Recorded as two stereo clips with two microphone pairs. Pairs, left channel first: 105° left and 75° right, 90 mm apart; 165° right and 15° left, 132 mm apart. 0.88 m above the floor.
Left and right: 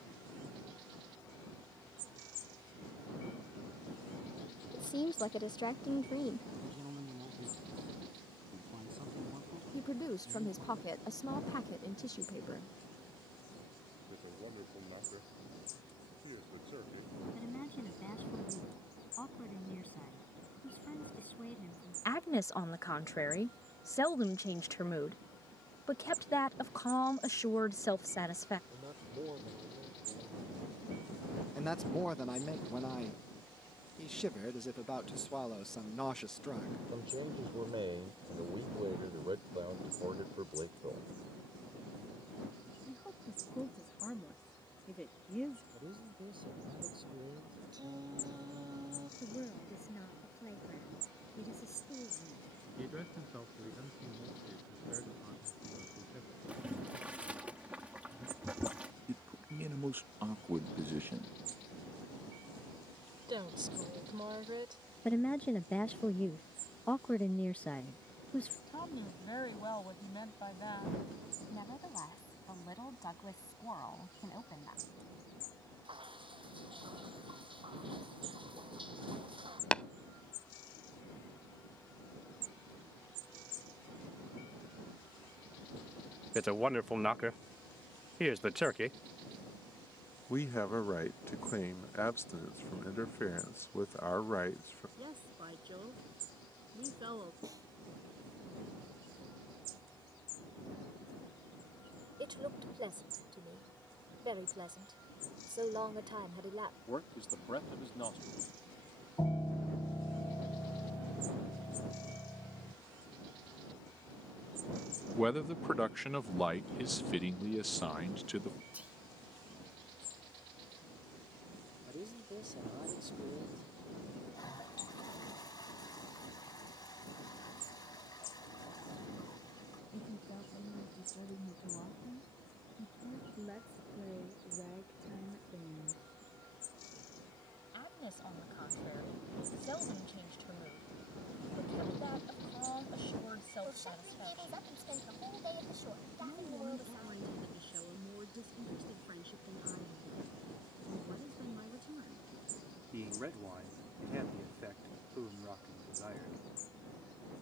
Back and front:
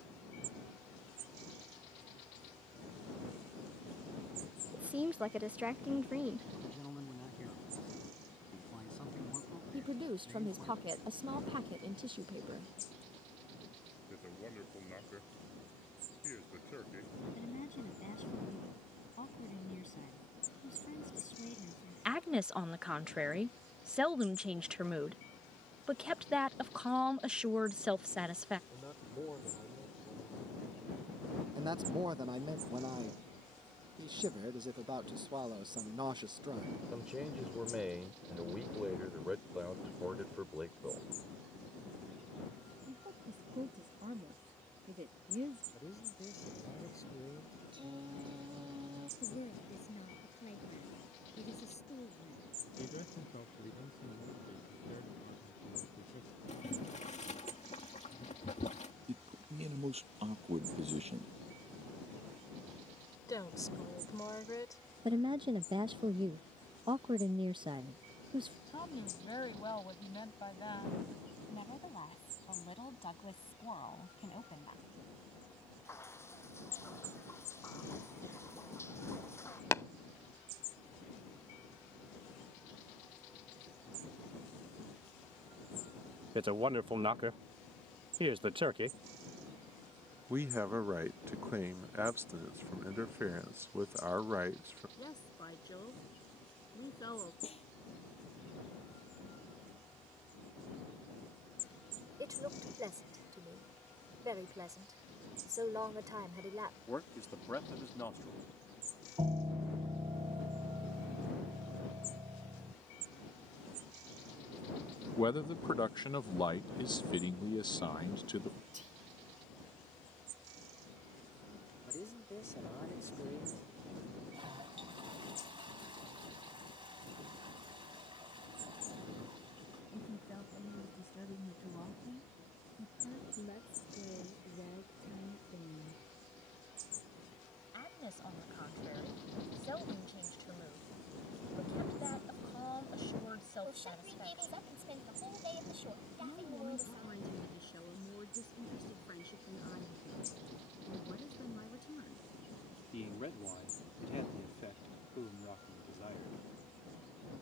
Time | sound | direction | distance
4.7 | a woman speaking | 90° left | ?
6.5 | a man speaking | 85° right | ?
9.7 | a woman speaking | 60° left | ?
14.1 | a man speaking | 90° right | ?
17.4 | a woman speaking | 175° left | ?
22.1 | a woman speaking | 90° left | ?
28.7 | a man speaking | 95° right | ?
31.6 | a man speaking | 20° left | ?
36.9 | a man speaking | 70° right | ?
42.9 | a woman speaking | 25° left | ?
45.7 | a man speaking | 100° right | ?
47.7 | singing | 40° right | ?
49.2 | a woman speaking | 160° left | ?
52.8 | a man speaking | 155° right | ?
56.5 | boiling | 150° right | ?
59.1 | a man speaking | 15° right | ?
63.3 | a woman speaking | 105° right | ?
65.0 | a woman speaking | 35° left | ?
68.7 | a woman speaking | 140° left | ?
71.5 | a woman speaking | 150° left | ?
75.8 | dripping | 95° right | ?
79.7 | tapping | 170° left | ?
86.3 | a man speaking | straight ahead | ?
90.3 | a man speaking | 70° left | ?
95.0 | a woman speaking | 105° right | ?
97.4 | a snare drum | 125° right | ?
102.2 | a woman speaking | 50° right | ?
106.9 | a man speaking | 125° left | ?
109.2 | a piano | 55° left | ?
115.2 | a man speaking | 160° right | ?
118.7 | whispering | 5° right | ?
121.9 | a man speaking | 95° right | ?
124.3 | a toilet flushing | 65° left | ?
129.9 | a woman speaking | 120° left | ?
133.4 | a woman speaking | 160° right | ?
137.7 | a woman speaking | 135° left | ?
143.6 | a woman speaking | 30° right | ?
146.2 | a woman speaking | 105° right | ?
152.9 | a man speaking | 135° right | ?